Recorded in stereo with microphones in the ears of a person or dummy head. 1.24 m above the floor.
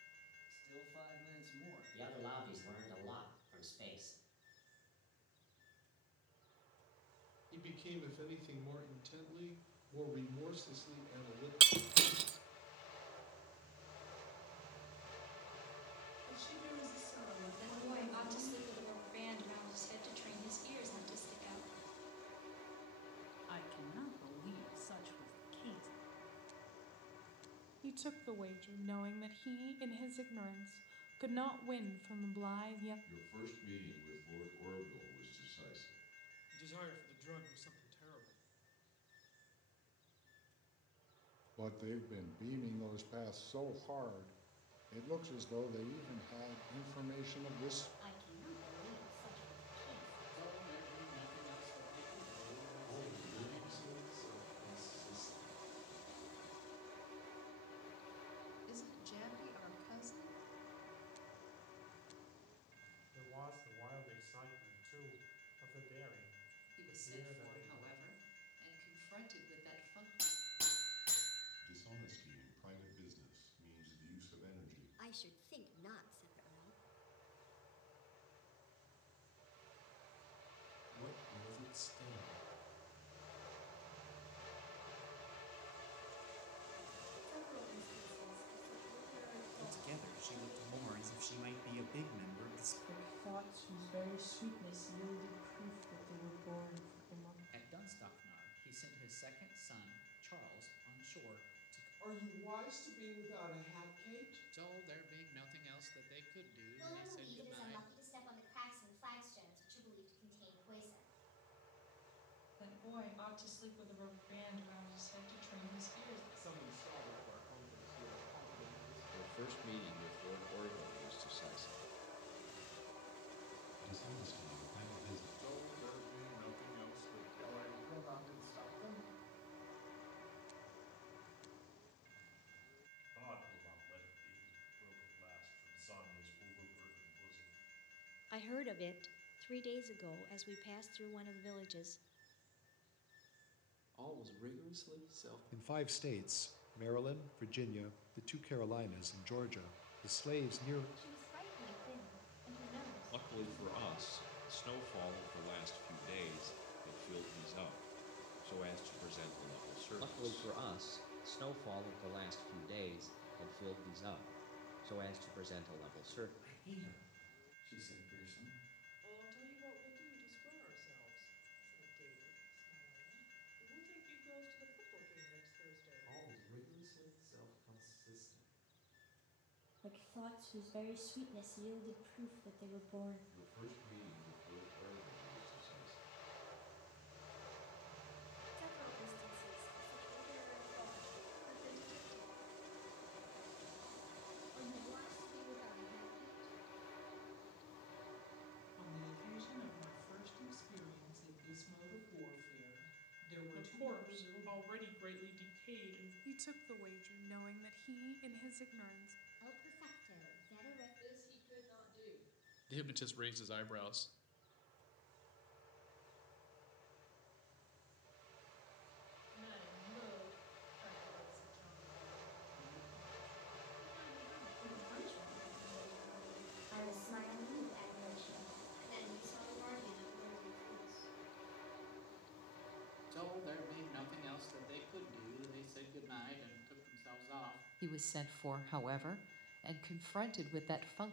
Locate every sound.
0.5 s a man speaking: 5° left (ahead or behind), 8 m; by 1.8 s 10° left (ahead or behind), 9 m
1.9 s a man speaking: 25° right (ahead or behind), 6 m
7.5 s a man speaking: 35° right (ahead or behind), 2.5 m
11.6 s breaking glass: 35° right (ahead or behind), 0.5 m
16.3 s a woman speaking: 40° left (ahead or behind), 6.5 m
17.6 s a woman speaking: 50° right (ahead or behind), 3.5 m
23.5 s a woman speaking: 70° left (ahead or behind), 1.5 m
27.8 s a woman speaking: 30° right (ahead or behind), 0.7 m
33.1 s a man speaking: 25° left (ahead or behind), 6.5 m
36.5 s a man speaking: 35° left (ahead or behind), 2.0 m
41.6 s a man speaking: 25° right (ahead or behind), 1.2 m
48.0 s a woman speaking: 5° left (ahead or behind), 6.5 m
50.3 s a man speaking: 45° left (ahead or behind), 3 m
52.8 s a man speaking: 25° left (ahead or behind), 3.5 m
58.7 s a woman speaking: 80° left, 1.6 m
63.1 s a man speaking: 25° right (ahead or behind), 3 m
66.8 s a woman speaking: 70° right (ahead or behind), 3 m
70.2 s a buzzer: 15° right (ahead or behind), 5.5 m
71.6 s a man speaking: 85° right, 5 m
75.0 s a woman speaking: 55° left (ahead or behind), 1.3 m
80.9 s a man speaking: 70° left (ahead or behind), 2.5 m
87.3 s a woman speaking: 60° right (ahead or behind), 5 m
89.5 s a man speaking: 50° right (ahead or behind), 1.2 m
92.9 s a woman speaking: 15° right (ahead or behind), 1.5 m
97.5 s a man speaking: 45° right (ahead or behind), 1.4 m
102.0 s a woman speaking: 10° right (ahead or behind), 5 m
104.5 s a man speaking: 55° right (ahead or behind), 1.2 m
106.8 s a woman speaking: 10° right (ahead or behind), 6.5 m
112.6 s a woman speaking: 20° left (ahead or behind), 6.5 m
116.3 s a man speaking: 50° right (ahead or behind), 1.7 m
119.1 s a man speaking: 30° left (ahead or behind), 1.5 m
123.8 s a man speaking: 40° left (ahead or behind), 6.5 m
125.4 s a man speaking: 85° left, 1.5 m
127.4 s a man speaking: 15° right (ahead or behind), 3.5 m
133.2 s a man speaking: 10° right (ahead or behind), 7 m
138.3 s a woman speaking: 30° left (ahead or behind), 0.5 m
143.9 s a man speaking: 25° right (ahead or behind), 1.7 m
145.5 s a man speaking: 50° left (ahead or behind), 0.6 m
151.0 s a woman speaking: 5° left (ahead or behind), 1.7 m
153.1 s a man speaking: 45° left (ahead or behind), 0.9 m
160.0 s a man speaking: 20° right (ahead or behind), 0.7 m
166.4 s a man speaking: 30° left (ahead or behind), 3 m
169.0 s a woman speaking: centre (ahead or behind), 3 m
176.0 s a man speaking: 85° right, 4.5 m
179.8 s a woman speaking: 30° right (ahead or behind), 1.4 m
183.3 s a man speaking: 80° right, 6 m
188.6 s a woman speaking: 60° right (ahead or behind), 3.5 m
194.5 s a woman speaking: 25° right (ahead or behind), 1.4 m
198.8 s a woman speaking: 30° left (ahead or behind), 7.5 m
203.5 s a woman speaking: 55° right (ahead or behind), 2.0 m
206.2 s a woman speaking: 60° right (ahead or behind), 0.8 m
209.4 s a woman speaking: 70° left (ahead or behind), 1.3 m
211.0 s a woman speaking: 15° left (ahead or behind), 5.5 m
212.7 s a man speaking: 30° left (ahead or behind), 0.9 m
219.3 s a woman speaking: 20° right (ahead or behind), 5 m
224.6 s a woman speaking: 5° right (ahead or behind), 5.5 m
228.8 s a woman speaking: 50° left (ahead or behind), 6 m
233.1 s a man speaking: 20° right (ahead or behind), 1.9 m
237.8 s a woman speaking: 20° right (ahead or behind), 0.6 m